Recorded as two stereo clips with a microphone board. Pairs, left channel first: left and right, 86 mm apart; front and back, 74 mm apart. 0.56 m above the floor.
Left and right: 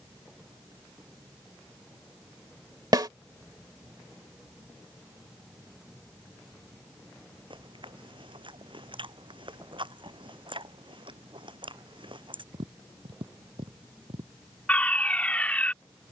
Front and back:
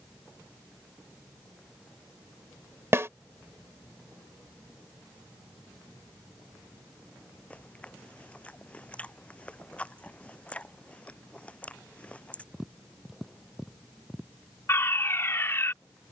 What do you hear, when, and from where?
2.9 s a snare drum: 130° right
7.5 s chewing: 75° right
12.5 s tapping: 95° right
14.7 s a fire alarm: 25° left